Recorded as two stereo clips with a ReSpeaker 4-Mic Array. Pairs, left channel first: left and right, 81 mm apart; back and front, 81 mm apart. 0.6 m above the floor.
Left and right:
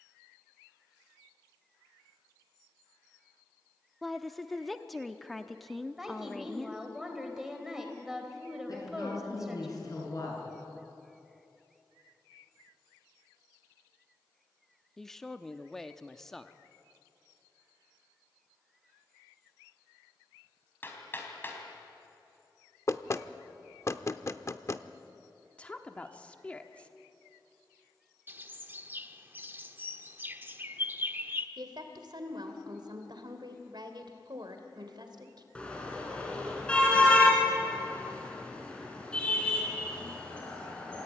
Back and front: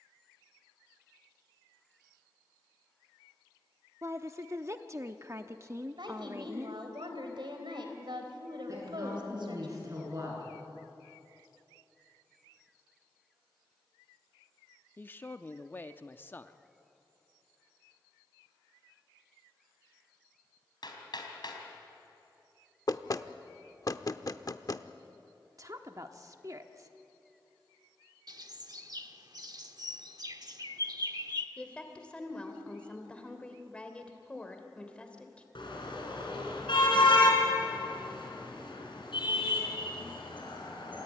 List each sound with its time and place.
4.0 s a woman speaking: straight ahead, 0.7 m
6.0 s a woman speaking: 5° right, 3.5 m
8.7 s a woman speaking: 50° left, 7.5 m
15.0 s a man speaking: 170° left, 0.6 m
20.8 s hammering: 155° left, 3.5 m
22.9 s knocking: 140° left, 0.7 m
25.6 s a woman speaking: 20° left, 1.3 m
28.3 s a bird: 30° right, 1.0 m
31.6 s a woman speaking: 105° right, 2.5 m
35.5 s a car horn: 165° left, 4.5 m